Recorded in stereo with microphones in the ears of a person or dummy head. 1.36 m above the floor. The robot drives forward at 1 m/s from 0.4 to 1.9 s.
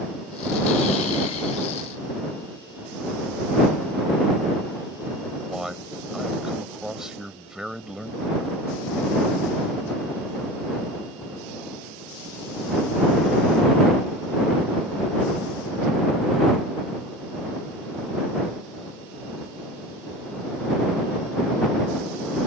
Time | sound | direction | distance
5.5 | a man speaking | centre (ahead or behind) | ?